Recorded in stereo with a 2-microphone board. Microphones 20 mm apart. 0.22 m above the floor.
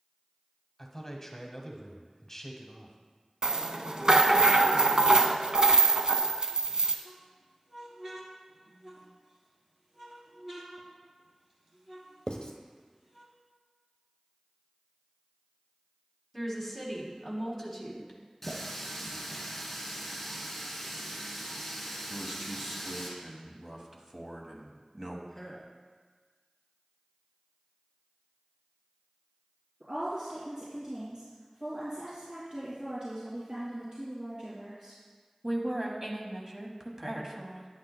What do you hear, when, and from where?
0.8 s a man speaking: 20° left (ahead or behind), 1.0 m
3.4 s a rattle: 45° right (ahead or behind), 0.5 m
7.0 s a squeak: 25° right (ahead or behind), 1.5 m
12.3 s writing: 45° left (ahead or behind), 0.9 m
16.3 s a woman speaking: 5° right (ahead or behind), 1.4 m
18.4 s a running tap: centre (ahead or behind), 2.5 m
22.1 s a man speaking: 20° right (ahead or behind), 1.1 m
25.3 s a man speaking: 10° left (ahead or behind), 1.9 m
29.8 s a woman speaking: 50° right (ahead or behind), 3 m
35.4 s a woman speaking: 20° right (ahead or behind), 1.1 m